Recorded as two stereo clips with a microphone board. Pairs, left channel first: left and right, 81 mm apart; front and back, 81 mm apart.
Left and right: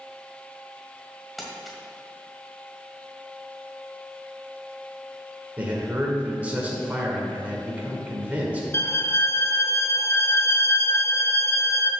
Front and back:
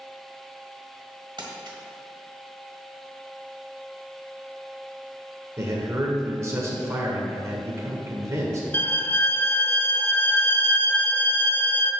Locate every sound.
1.4 s crumpling: straight behind, 1.5 m
5.6 s a man speaking: 155° right, 1.6 m
8.7 s a violin: 50° left, 0.6 m